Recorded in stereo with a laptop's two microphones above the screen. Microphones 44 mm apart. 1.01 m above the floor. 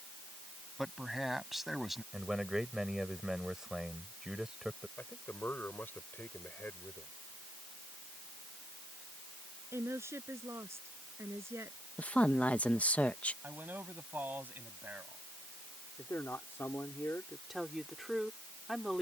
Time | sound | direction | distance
0.8 | a man speaking | 5° right (ahead or behind) | ?
2.1 | a man speaking | 10° right (ahead or behind) | ?
5.0 | a man speaking | 50° left (ahead or behind) | ?
9.7 | a woman speaking | 80° right | ?
12.0 | a woman speaking | 30° left (ahead or behind) | ?
13.4 | a man speaking | 45° right (ahead or behind) | ?
16.0 | a man speaking | 75° left (ahead or behind) | ?
17.5 | a woman speaking | 5° right (ahead or behind) | ?